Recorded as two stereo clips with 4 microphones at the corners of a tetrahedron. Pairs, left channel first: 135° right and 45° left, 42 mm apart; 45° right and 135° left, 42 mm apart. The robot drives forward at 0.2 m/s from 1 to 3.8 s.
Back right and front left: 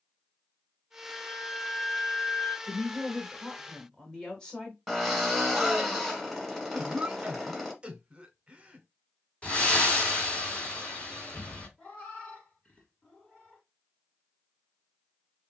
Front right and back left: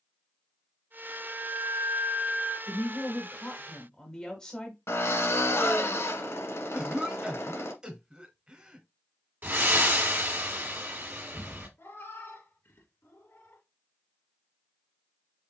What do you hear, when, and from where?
1.1 s a flute: 160° left, 1.5 m; by 2.6 s 165° left, 1.8 m
2.7 s a woman speaking: 60° right, 1.2 m; by 4.8 s 95° right, 1.1 m
4.9 s a drill: 50° right, 1.2 m
6.7 s a cough: 85° left, 1.0 m
9.4 s breathing: 160° left, 2 m
11.8 s a cat meowing: 75° right, 1.6 m